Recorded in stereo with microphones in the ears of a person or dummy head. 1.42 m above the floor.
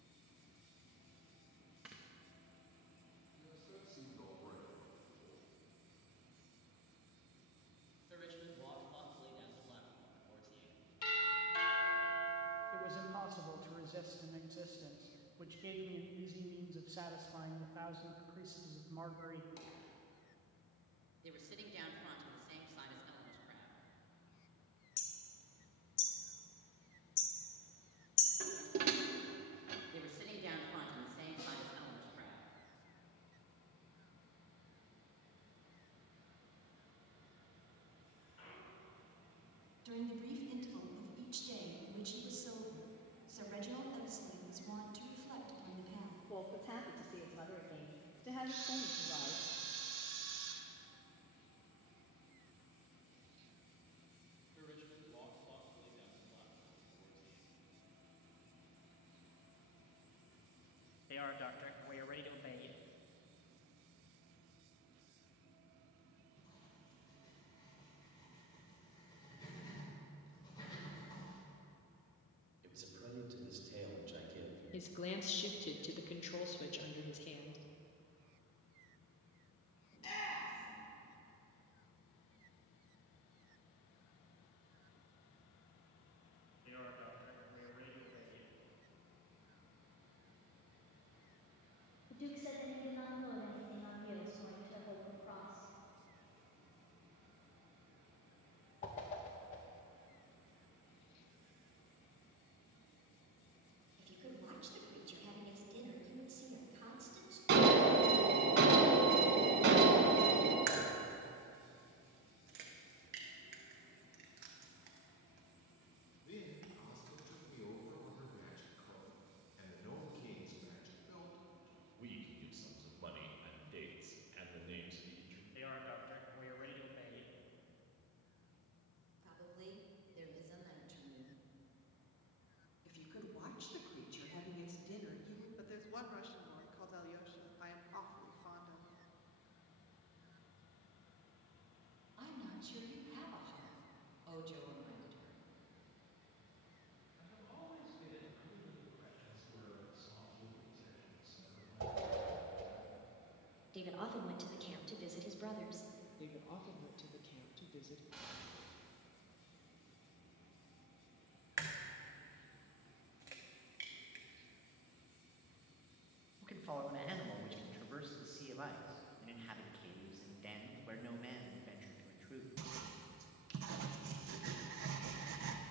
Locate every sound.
1.9 s snoring: 5° right (ahead or behind), 0.6 m
3.4 s a man speaking: 20° left (ahead or behind), 2.5 m
8.1 s a man speaking: 5° left (ahead or behind), 1.9 m
11.0 s a doorbell: 50° left (ahead or behind), 3.5 m
12.7 s a man speaking: 15° right (ahead or behind), 0.7 m
19.6 s a dropped coin: 65° left (ahead or behind), 2 m
21.2 s a woman speaking: 65° right (ahead or behind), 1.4 m
25.0 s hammering: 70° left (ahead or behind), 1.0 m
28.4 s dishes clattering: 40° right (ahead or behind), 0.6 m
29.9 s a woman speaking: 55° right (ahead or behind), 1.0 m
31.4 s a snare drum: 55° left (ahead or behind), 2.5 m
38.4 s a clunk: 35° left (ahead or behind), 2.5 m
39.9 s a woman speaking: 85° right, 2 m
46.3 s a woman speaking: 15° left (ahead or behind), 0.7 m
48.5 s a camera shutter: 70° right (ahead or behind), 1.2 m
54.5 s a man speaking: 10° left (ahead or behind), 2 m
61.1 s a man speaking: 50° left (ahead or behind), 0.5 m
66.4 s writing: 30° left (ahead or behind), 2 m
72.6 s a man speaking: 45° right (ahead or behind), 2 m
74.7 s a woman speaking: 40° left (ahead or behind), 0.5 m
79.9 s a shout: 40° left (ahead or behind), 1.0 m
86.6 s a man speaking: 85° left, 2.5 m
92.1 s a woman speaking: 40° left (ahead or behind), 1.0 m
98.8 s a whoosh: 35° left (ahead or behind), 0.6 m
104.0 s a woman speaking: 35° right (ahead or behind), 3 m
107.5 s an alarm: 55° right (ahead or behind), 1.2 m
110.7 s a crack: 40° right (ahead or behind), 0.8 m
116.2 s a man speaking: 85° left, 1.6 m
122.0 s a man speaking: 50° right (ahead or behind), 1.0 m
125.5 s a man speaking: 50° left (ahead or behind), 1.0 m
129.2 s a woman speaking: 75° right (ahead or behind), 1.4 m
132.8 s a woman speaking: 65° left (ahead or behind), 1.0 m
135.6 s a woman speaking: 70° left (ahead or behind), 0.7 m
142.2 s a woman speaking: 25° right (ahead or behind), 2.5 m
147.2 s a man speaking: 30° left (ahead or behind), 2.5 m
149.2 s a man speaking: 10° left (ahead or behind), 3.5 m
151.8 s a whoosh: 75° right (ahead or behind), 2.5 m
153.7 s a woman speaking: 5° left (ahead or behind), 1.5 m
156.2 s a woman speaking: 30° left (ahead or behind), 0.5 m
158.1 s an explosion: centre (ahead or behind), 0.9 m
161.6 s a crack: 15° right (ahead or behind), 0.7 m
166.4 s a man speaking: 5° right (ahead or behind), 0.9 m
172.6 s writing: 60° right (ahead or behind), 0.7 m